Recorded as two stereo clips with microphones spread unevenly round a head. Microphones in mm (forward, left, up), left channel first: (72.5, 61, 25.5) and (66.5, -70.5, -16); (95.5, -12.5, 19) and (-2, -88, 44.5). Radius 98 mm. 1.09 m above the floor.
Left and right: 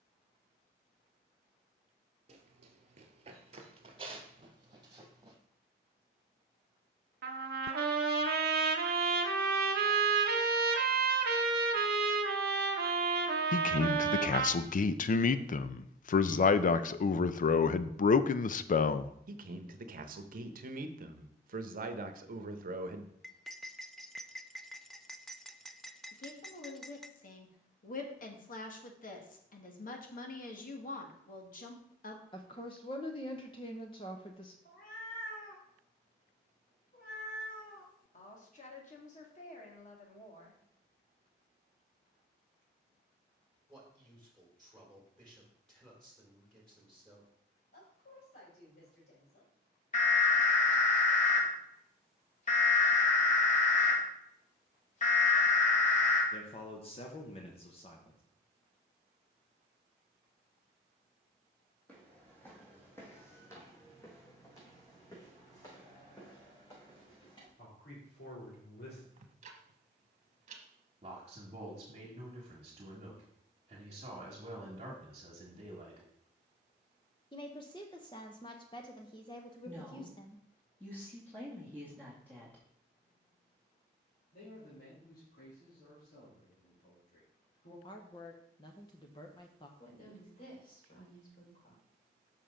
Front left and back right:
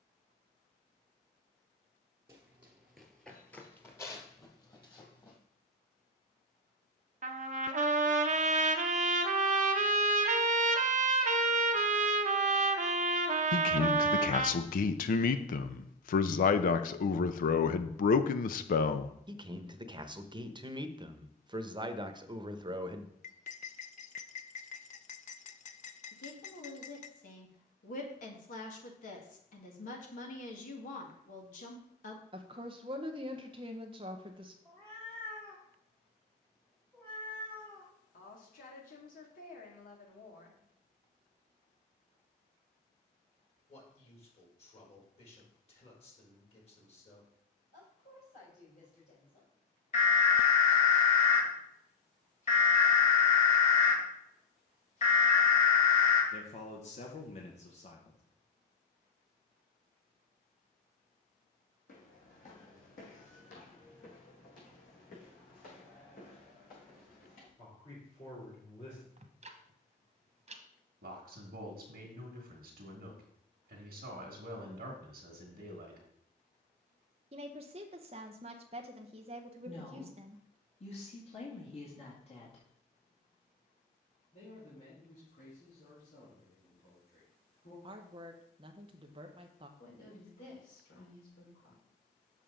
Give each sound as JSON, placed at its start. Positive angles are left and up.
{"t": 2.3, "sound": "running footsteps", "azimuth_deg": -130, "distance_m": 1.2}
{"t": 7.2, "sound": "a trumpet", "azimuth_deg": -115, "distance_m": 0.7}
{"t": 13.5, "sound": "a man speaking", "azimuth_deg": 50, "distance_m": 0.5}
{"t": 19.3, "sound": "a man speaking", "azimuth_deg": -85, "distance_m": 0.9}
{"t": 23.2, "sound": "cutlery clinking", "azimuth_deg": 5, "distance_m": 0.6}
{"t": 26.1, "sound": "a woman speaking", "azimuth_deg": 60, "distance_m": 1.5}
{"t": 32.3, "sound": "a woman speaking", "azimuth_deg": 160, "distance_m": 0.7}
{"t": 34.6, "sound": "a cat meowing", "azimuth_deg": 125, "distance_m": 1.0}
{"t": 38.1, "sound": "a woman speaking", "azimuth_deg": 50, "distance_m": 2.0}
{"t": 43.7, "sound": "a man speaking", "azimuth_deg": 0, "distance_m": 4.0}
{"t": 47.7, "sound": "a woman speaking", "azimuth_deg": 85, "distance_m": 4.5}
{"t": 49.9, "sound": "an alarm", "azimuth_deg": 45, "distance_m": 2.5}
{"t": 56.3, "sound": "a man speaking", "azimuth_deg": 35, "distance_m": 1.1}
{"t": 61.9, "sound": "footsteps", "azimuth_deg": 15, "distance_m": 3.0}
{"t": 67.6, "sound": "a man speaking", "azimuth_deg": 100, "distance_m": 3.0}
{"t": 69.2, "sound": "ticking", "azimuth_deg": -105, "distance_m": 1.1}
{"t": 71.0, "sound": "a man speaking", "azimuth_deg": -145, "distance_m": 1.6}
{"t": 77.3, "sound": "a woman speaking", "azimuth_deg": 160, "distance_m": 0.6}
{"t": 79.7, "sound": "a woman speaking", "azimuth_deg": 5, "distance_m": 2.0}
{"t": 84.3, "sound": "a man speaking", "azimuth_deg": 65, "distance_m": 3.0}
{"t": 87.8, "sound": "a woman speaking", "azimuth_deg": 160, "distance_m": 0.7}
{"t": 89.8, "sound": "a woman speaking", "azimuth_deg": 60, "distance_m": 4.5}